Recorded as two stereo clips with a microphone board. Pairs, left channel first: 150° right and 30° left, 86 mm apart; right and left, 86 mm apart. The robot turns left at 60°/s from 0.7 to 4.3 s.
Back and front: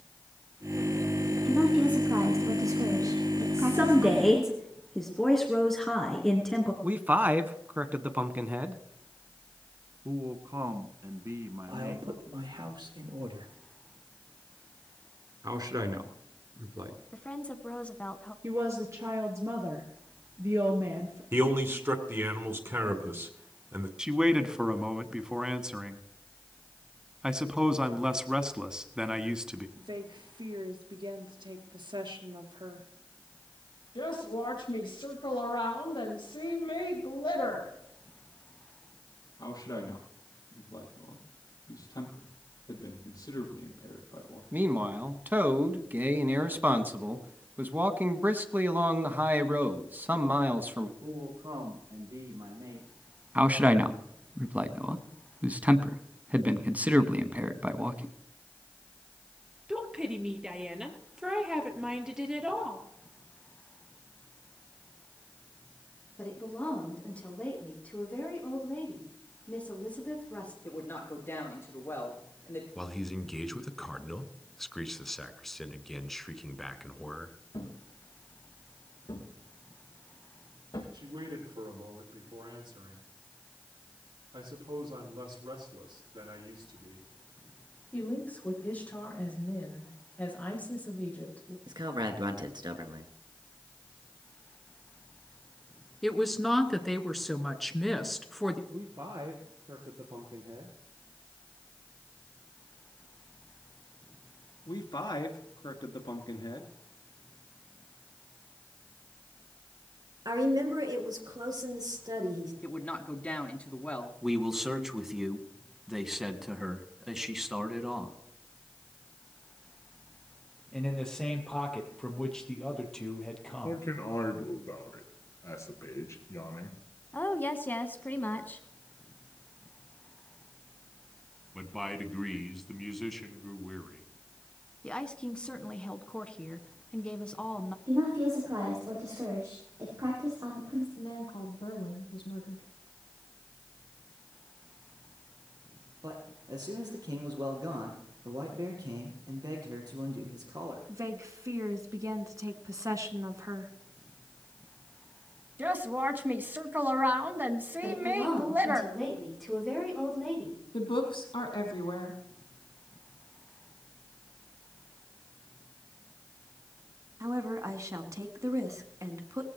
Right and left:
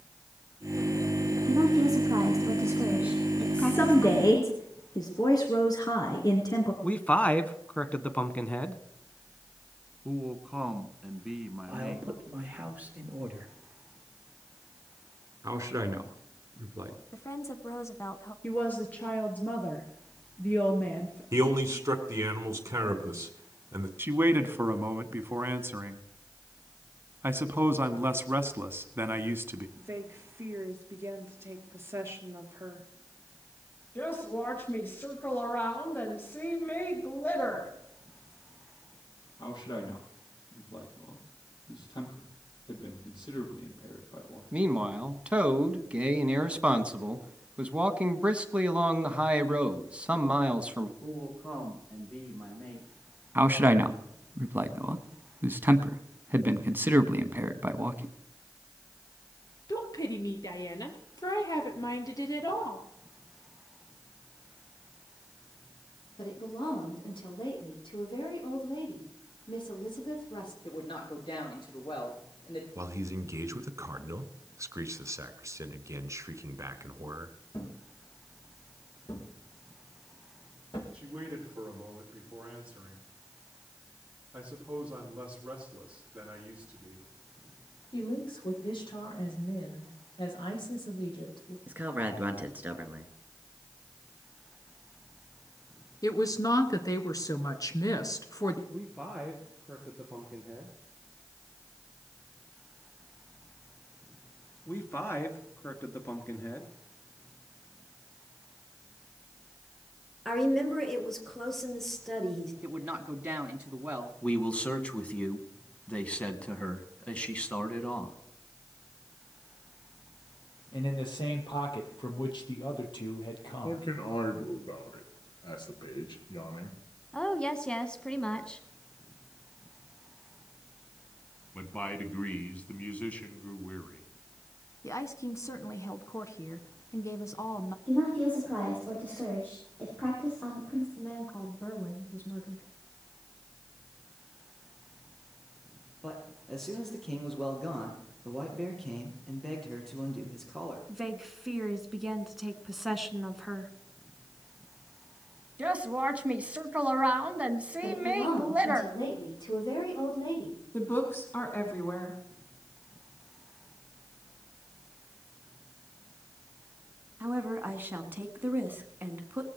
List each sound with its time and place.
1.4 s a woman speaking: 120° left, 1.8 m; by 4.5 s 50° right, 1.8 m
3.5 s a woman speaking: 20° right, 2.5 m; by 6.7 s 65° right, 2.5 m
6.8 s a man speaking: 25° right, 1.3 m
10.1 s a man speaking: 5° left, 1.3 m
11.7 s a man speaking: 20° left, 3.5 m
15.4 s a man speaking: 45° left, 2.5 m
17.1 s a woman speaking: 85° right, 1.6 m
18.4 s a woman speaking: 20° right, 3 m
21.3 s a man speaking: 65° left, 2 m
24.0 s a man speaking: 100° left, 1.2 m
29.8 s a woman speaking: 30° left, 3 m
34.0 s a woman speaking: 155° right, 4 m
39.4 s a man speaking: 110° right, 6.5 m
44.5 s a man speaking: 35° left, 1.3 m
51.0 s a man speaking: 10° right, 8.5 m
53.4 s a man speaking: 70° left, 1.1 m
59.7 s a woman speaking: 50° right, 3.5 m
66.2 s a woman speaking: 75° right, 9 m
70.6 s a man speaking: 90° right, 9.5 m
72.8 s a man speaking: 125° left, 1.3 m
77.5 s a thud: 120° right, 4.5 m
80.9 s a man speaking: 15° left, 7 m
87.9 s a woman speaking: 80° right, 7.5 m
91.7 s a man speaking: 25° left, 2.5 m
96.0 s a woman speaking: 60° right, 2 m
98.7 s a man speaking: straight ahead, 2.5 m
104.7 s a man speaking: 145° right, 2 m
110.2 s a woman speaking: 5° right, 4.5 m
112.6 s a man speaking: 150° left, 1.2 m
114.2 s a man speaking: 45° right, 1.7 m
120.7 s a man speaking: 65° right, 4.5 m
123.6 s a man speaking: 100° right, 3.5 m
127.1 s a woman speaking: 150° right, 1.0 m
131.5 s a man speaking: 60° right, 1.5 m
134.8 s a woman speaking: 80° right, 1.4 m
137.8 s a woman speaking: 20° right, 7 m
141.0 s a woman speaking: 150° right, 6 m
146.0 s a man speaking: 5° right, 5 m
150.9 s a woman speaking: straight ahead, 1.9 m
155.6 s a woman speaking: 40° left, 1.5 m
157.8 s a woman speaking: 60° right, 9.5 m
160.7 s a woman speaking: 150° right, 5.5 m
167.2 s a woman speaking: 40° left, 1.9 m